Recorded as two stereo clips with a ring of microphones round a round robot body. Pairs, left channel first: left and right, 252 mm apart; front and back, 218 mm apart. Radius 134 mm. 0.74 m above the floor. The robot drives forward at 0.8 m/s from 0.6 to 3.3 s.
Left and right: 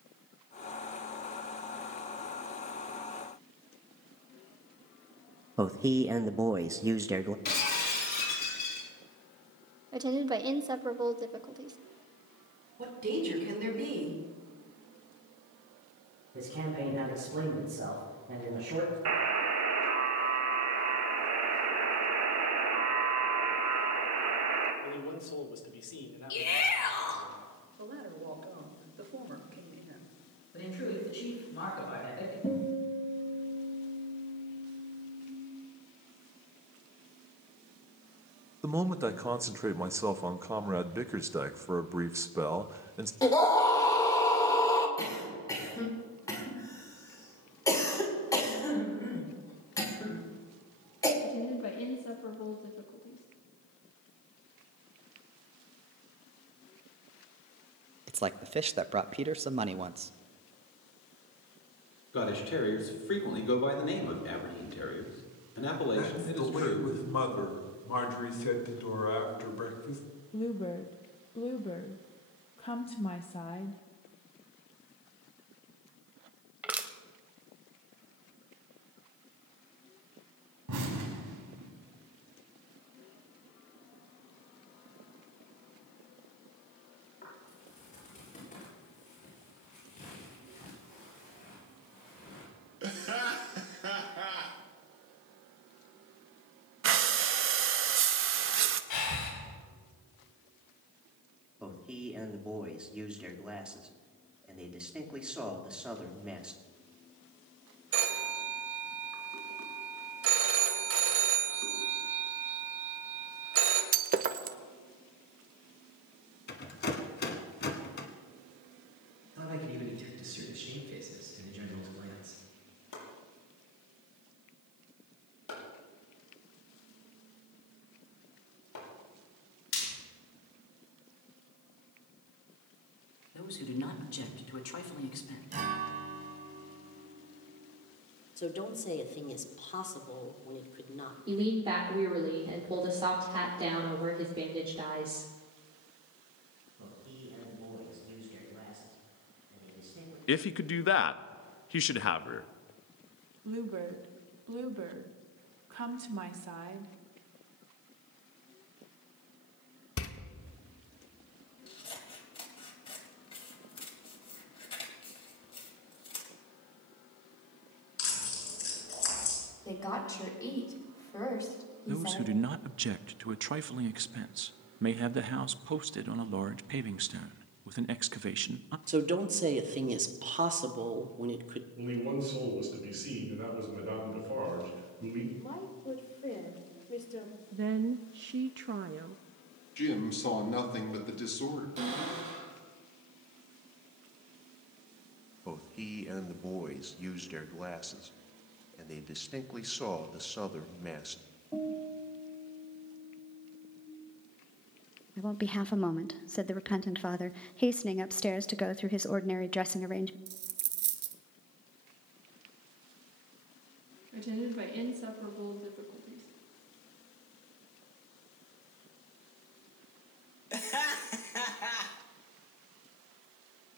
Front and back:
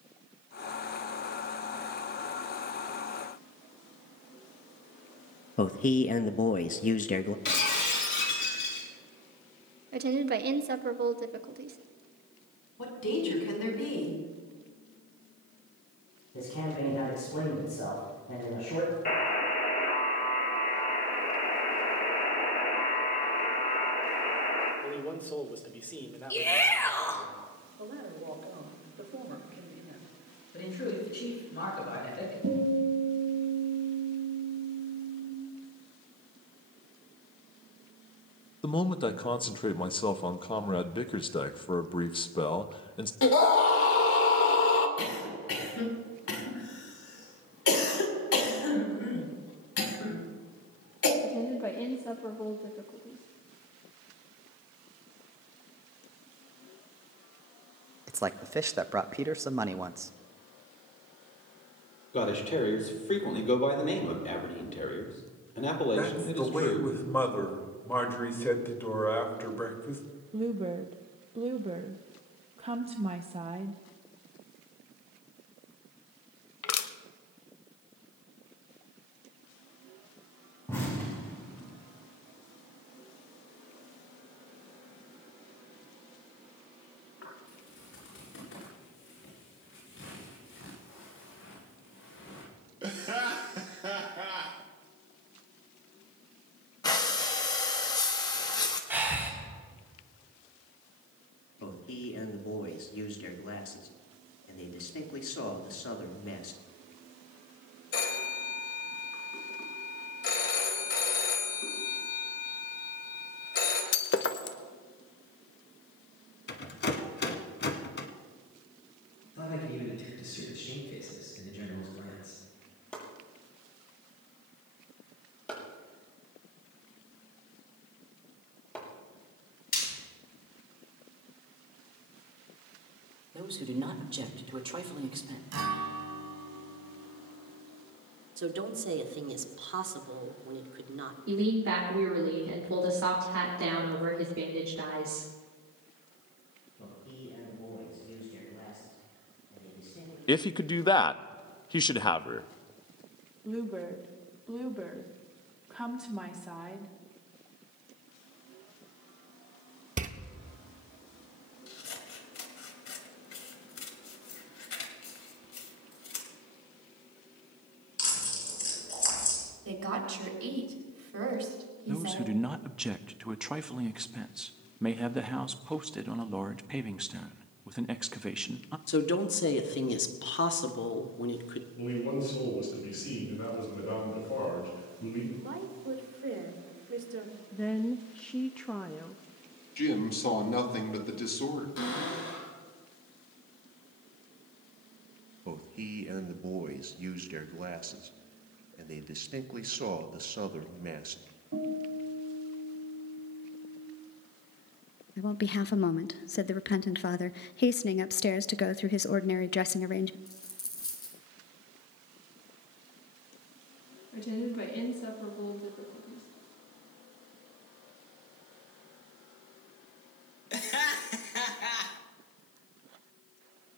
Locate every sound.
5.6 s a man speaking: 20° right, 0.6 m
7.5 s breaking glass: 35° left, 5 m
9.9 s a woman speaking: 160° right, 1.0 m
12.8 s a woman speaking: 35° right, 6.5 m
16.3 s a man speaking: 40° right, 5.5 m
19.1 s a buzzer: 60° right, 3 m
24.8 s a man speaking: 80° left, 2 m
26.3 s a shout: 80° left, 2.5 m
27.8 s a woman speaking: 130° right, 3 m
30.5 s a man speaking: 40° left, 9.5 m
32.4 s a guitar: 155° left, 7 m
38.6 s a man speaking: 25° right, 0.8 m
43.2 s a scream: 15° left, 2.5 m
45.0 s a cough: 15° left, 5.5 m
51.2 s a woman speaking: 75° left, 1.8 m
58.1 s a man speaking: 120° right, 0.5 m
62.1 s a man speaking: 55° left, 3.5 m
66.0 s a man speaking: 80° left, 3 m
70.3 s a woman speaking: 140° left, 1.0 m
76.6 s crushing: 5° right, 0.9 m
80.7 s an explosion: 80° right, 6 m
87.2 s footsteps: 30° left, 9 m
92.8 s laughter: 115° right, 1.3 m
96.8 s breathing: 70° right, 1.0 m
98.9 s breathing: 100° left, 4.5 m
101.6 s a man speaking: 5° right, 2.5 m
107.9 s a phone ringing: 50° right, 2.5 m
113.9 s breaking glass: 40° right, 0.6 m
116.5 s a rattle: 40° left, 1.7 m
119.3 s a man speaking: 50° right, 8.5 m
122.9 s chopping: 85° left, 6.5 m
129.7 s frying: 45° left, 8 m
133.3 s a man speaking: 115° left, 3 m
135.5 s a guitar: 150° right, 1.4 m
138.4 s a woman speaking: 150° left, 1.7 m
141.3 s a woman speaking: 160° right, 3 m
146.8 s a man speaking: 60° right, 6.5 m
150.3 s a man speaking: 65° left, 0.6 m
153.4 s a woman speaking: 95° right, 1.6 m
160.0 s a door slam: 125° left, 1.4 m
161.7 s scissors: 20° left, 2 m
168.0 s tearing paper: 50° left, 7 m
169.7 s a woman speaking: 165° left, 4.5 m
171.9 s a man speaking: 95° right, 0.6 m
178.9 s a woman speaking: 30° right, 1.2 m
181.8 s a man speaking: 40° right, 7 m
185.3 s a woman speaking: 155° left, 2.5 m
187.5 s a woman speaking: 85° right, 0.6 m
189.8 s a man speaking: 45° left, 2.5 m
191.8 s a cupboard door: 25° right, 8.5 m
195.4 s a man speaking: straight behind, 1.1 m
201.5 s a guitar: straight behind, 3.5 m
205.2 s a woman speaking: 5° left, 0.5 m
210.3 s a dropped coin: 70° right, 1.0 m
214.1 s a woman speaking: 45° right, 2 m
220.5 s laughter: 10° left, 1.4 m